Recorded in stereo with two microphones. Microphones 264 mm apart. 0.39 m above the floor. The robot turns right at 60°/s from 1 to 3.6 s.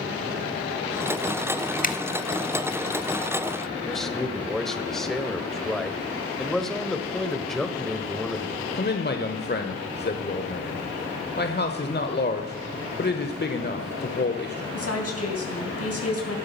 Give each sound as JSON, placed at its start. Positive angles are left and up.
{"t": 1.8, "sound": "a zipper", "side_deg": 30, "distance_m": 0.7}
{"t": 3.9, "sound": "a man speaking", "side_deg": 0, "distance_m": 1.4}
{"t": 8.7, "sound": "a man speaking", "side_deg": 40, "distance_m": 1.1}
{"t": 14.7, "sound": "a woman speaking", "side_deg": 60, "distance_m": 3.0}